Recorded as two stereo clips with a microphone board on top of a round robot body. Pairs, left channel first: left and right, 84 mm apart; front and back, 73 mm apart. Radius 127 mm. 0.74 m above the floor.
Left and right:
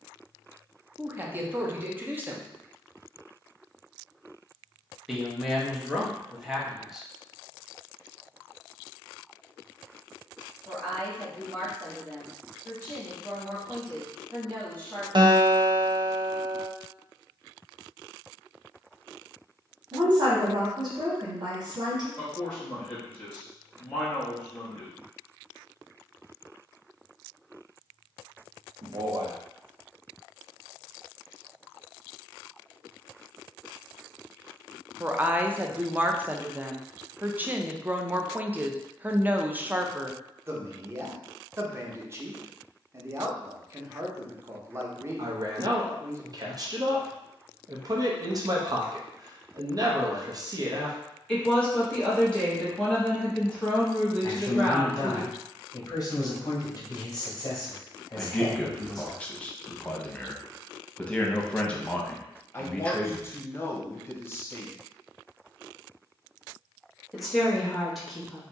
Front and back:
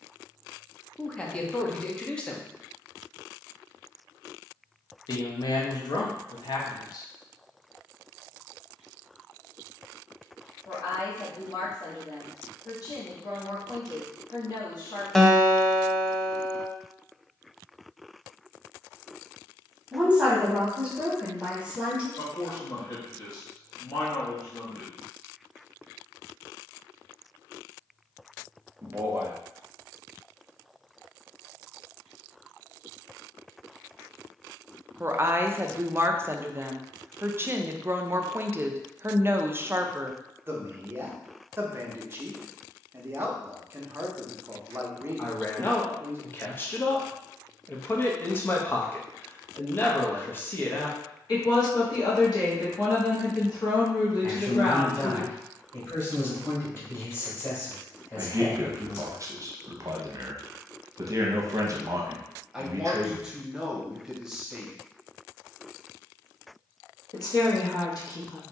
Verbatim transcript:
Who had the authority to introduce him? The young man was drunk with happiness. Her eyes had blue marks under them. Her chin had grown more pointed. Her nose sharp. One side of the rock was broken by a slanted... A portion of my hypnotist. My knowledge is limited. Boy. Her eyes had blue marks under them. Her chin had grown more pointed, her nose sharper. The maniac, the bandit chief, and the outlaw can hardly be called light reading. I ran out and catched it up and put it into my pocket and never let her see it after. It was but the other day that one of them had been thrown rudely to the ground. Died. A person was appointed to be his successor. I did go to the boxes, replied the mayor, but they are no friends of mine. I want you to know if it is safe. It's very hard to keep up.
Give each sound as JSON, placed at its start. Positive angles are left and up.
{"t": 1.0, "sound": "a man speaking", "azimuth_deg": -60, "distance_m": 0.8}
{"t": 5.1, "sound": "a man speaking", "azimuth_deg": -5, "distance_m": 1.0}
{"t": 10.7, "sound": "a woman speaking", "azimuth_deg": 15, "distance_m": 1.8}
{"t": 15.2, "sound": "a guitar", "azimuth_deg": -90, "distance_m": 0.7}
{"t": 19.9, "sound": "a woman speaking", "azimuth_deg": -105, "distance_m": 1.5}
{"t": 22.2, "sound": "a man speaking", "azimuth_deg": 10, "distance_m": 1.2}
{"t": 28.8, "sound": "a man speaking", "azimuth_deg": -125, "distance_m": 0.8}
{"t": 35.0, "sound": "a woman speaking", "azimuth_deg": -145, "distance_m": 0.5}
{"t": 40.5, "sound": "a man speaking", "azimuth_deg": -135, "distance_m": 0.9}
{"t": 45.2, "sound": "a man speaking", "azimuth_deg": -60, "distance_m": 0.8}
{"t": 51.3, "sound": "a woman speaking", "azimuth_deg": 15, "distance_m": 1.8}
{"t": 54.2, "sound": "a man speaking", "azimuth_deg": 55, "distance_m": 1.5}
{"t": 58.2, "sound": "a man speaking", "azimuth_deg": 160, "distance_m": 0.8}
{"t": 62.5, "sound": "a man speaking", "azimuth_deg": 105, "distance_m": 1.1}
{"t": 67.1, "sound": "a woman speaking", "azimuth_deg": 0, "distance_m": 1.4}